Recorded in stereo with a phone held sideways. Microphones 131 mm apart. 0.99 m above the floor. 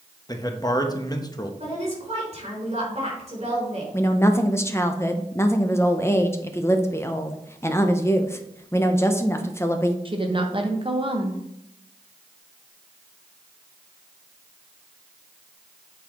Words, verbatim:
They had bards and minstrels. But it is quite time we got back to Belvedere. We know nothing of his childhood, nothing of his old age, if he lived to be old, and of his youth. We know just enough to fill a beat. She did not let him go on.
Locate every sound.
0.3 s a man speaking: 30° left (ahead or behind), 1.0 m
1.6 s a woman speaking: 50° right (ahead or behind), 3.5 m
3.9 s a woman speaking: 20° left (ahead or behind), 0.6 m
10.1 s a woman speaking: 40° right (ahead or behind), 1.1 m